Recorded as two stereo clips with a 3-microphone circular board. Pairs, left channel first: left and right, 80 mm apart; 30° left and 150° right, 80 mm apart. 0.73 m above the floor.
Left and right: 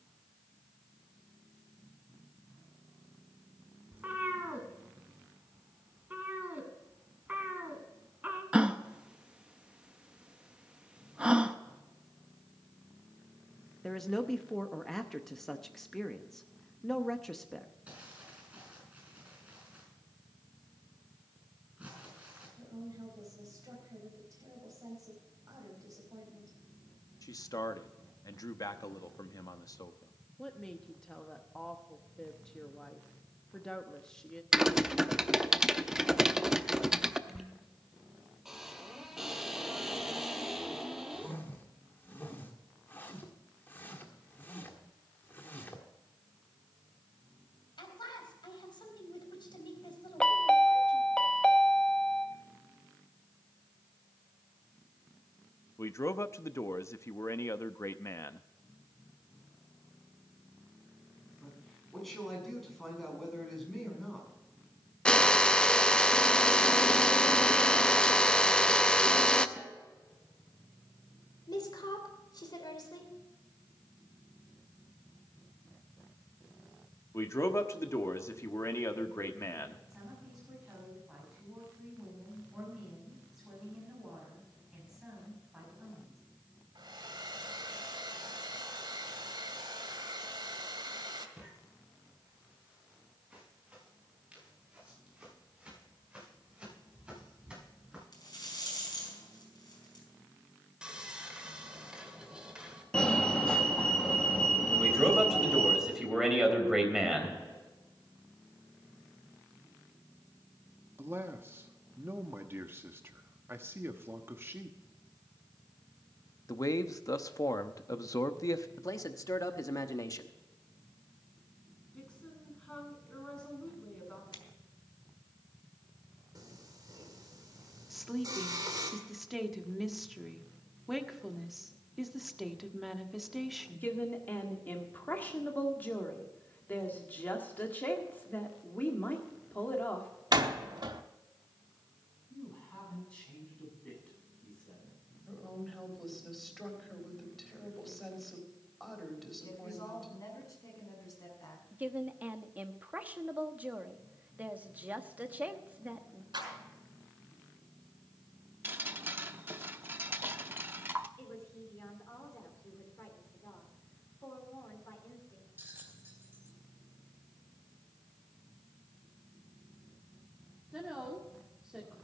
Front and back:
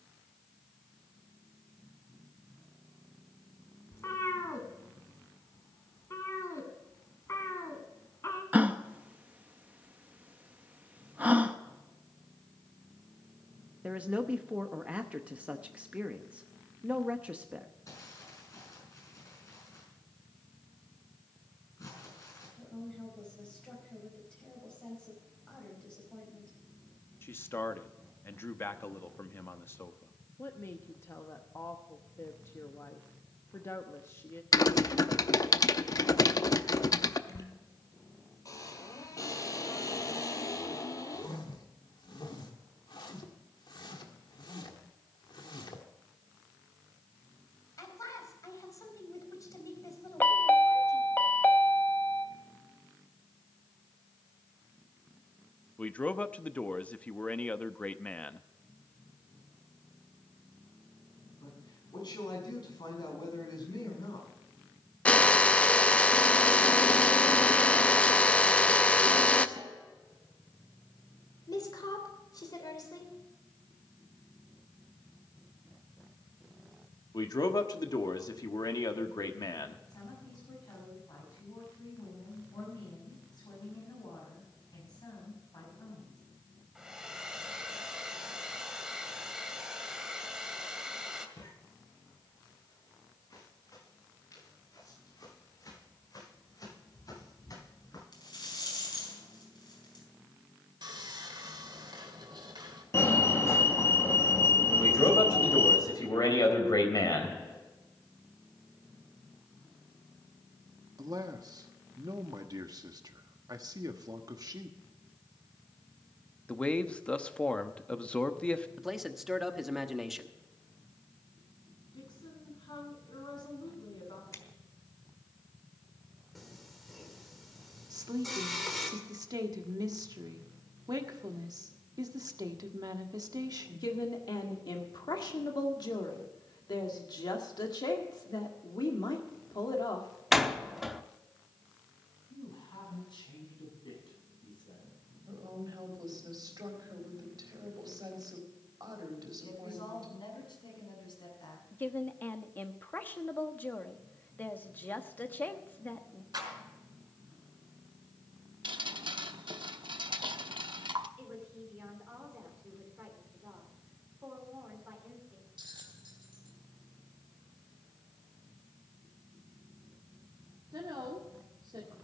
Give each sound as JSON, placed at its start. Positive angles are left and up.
{"t": 3.9, "sound": "a cat meowing", "azimuth_deg": -25, "distance_m": 1.9}
{"t": 8.5, "sound": "a gasp", "azimuth_deg": -135, "distance_m": 0.8}
{"t": 13.8, "sound": "a man speaking", "azimuth_deg": 170, "distance_m": 0.8}
{"t": 17.9, "sound": "crumpling", "azimuth_deg": -15, "distance_m": 5.5}
{"t": 22.6, "sound": "a woman speaking", "azimuth_deg": -45, "distance_m": 4.5}
{"t": 27.2, "sound": "a man speaking", "azimuth_deg": 80, "distance_m": 0.8}
{"t": 30.4, "sound": "a woman speaking", "azimuth_deg": 15, "distance_m": 0.8}
{"t": 34.5, "sound": "typing on a keyboard", "azimuth_deg": -5, "distance_m": 0.5}
{"t": 37.3, "sound": "a squeak", "azimuth_deg": -5, "distance_m": 1.3}
{"t": 41.1, "sound": "a whoosh", "azimuth_deg": 25, "distance_m": 1.7}
{"t": 47.8, "sound": "a man speaking", "azimuth_deg": 75, "distance_m": 3.5}
{"t": 50.2, "sound": "a chime", "azimuth_deg": 25, "distance_m": 1.0}
{"t": 55.8, "sound": "a man speaking", "azimuth_deg": 90, "distance_m": 0.5}
{"t": 61.4, "sound": "a man speaking", "azimuth_deg": 5, "distance_m": 6.0}
{"t": 65.0, "sound": "a drill", "azimuth_deg": 40, "distance_m": 0.6}
{"t": 69.6, "sound": "a snare drum", "azimuth_deg": -165, "distance_m": 2.0}
{"t": 71.5, "sound": "a woman speaking", "azimuth_deg": 65, "distance_m": 3.0}
{"t": 77.1, "sound": "a man speaking", "azimuth_deg": 45, "distance_m": 1.3}
{"t": 79.9, "sound": "a woman speaking", "azimuth_deg": -5, "distance_m": 6.0}
{"t": 86.8, "sound": "a hair dryer", "azimuth_deg": -70, "distance_m": 1.7}
{"t": 91.4, "sound": "footsteps", "azimuth_deg": -10, "distance_m": 8.5}
{"t": 98.1, "sound": "a rattle", "azimuth_deg": 55, "distance_m": 5.0}
{"t": 100.8, "sound": "sawing", "azimuth_deg": -170, "distance_m": 3.0}
{"t": 102.9, "sound": "a fire alarm", "azimuth_deg": 20, "distance_m": 2.0}
{"t": 104.8, "sound": "a man speaking", "azimuth_deg": -5, "distance_m": 3.5}
{"t": 111.0, "sound": "a man speaking", "azimuth_deg": -140, "distance_m": 1.2}
{"t": 116.5, "sound": "a man speaking", "azimuth_deg": 100, "distance_m": 0.8}
{"t": 118.8, "sound": "a man speaking", "azimuth_deg": 125, "distance_m": 1.0}
{"t": 121.9, "sound": "a woman speaking", "azimuth_deg": 10, "distance_m": 5.5}
{"t": 124.3, "sound": "scissors", "azimuth_deg": 80, "distance_m": 1.4}
{"t": 126.3, "sound": "singing", "azimuth_deg": -60, "distance_m": 2.5}
{"t": 127.9, "sound": "a woman speaking", "azimuth_deg": 180, "distance_m": 1.4}
{"t": 133.7, "sound": "a woman speaking", "azimuth_deg": 25, "distance_m": 1.8}
{"t": 140.3, "sound": "a door slam", "azimuth_deg": -65, "distance_m": 0.9}
{"t": 142.3, "sound": "a man speaking", "azimuth_deg": 15, "distance_m": 7.5}
{"t": 145.3, "sound": "a woman speaking", "azimuth_deg": 180, "distance_m": 3.5}
{"t": 149.4, "sound": "a woman speaking", "azimuth_deg": 45, "distance_m": 6.0}
{"t": 151.7, "sound": "a woman speaking", "azimuth_deg": -25, "distance_m": 1.1}
{"t": 156.3, "sound": "a clap", "azimuth_deg": -115, "distance_m": 5.5}
{"t": 158.6, "sound": "dripping", "azimuth_deg": -155, "distance_m": 0.7}
{"t": 161.2, "sound": "a woman speaking", "azimuth_deg": 140, "distance_m": 3.0}
{"t": 165.6, "sound": "a bell", "azimuth_deg": -150, "distance_m": 3.5}
{"t": 170.7, "sound": "a woman speaking", "azimuth_deg": -170, "distance_m": 2.0}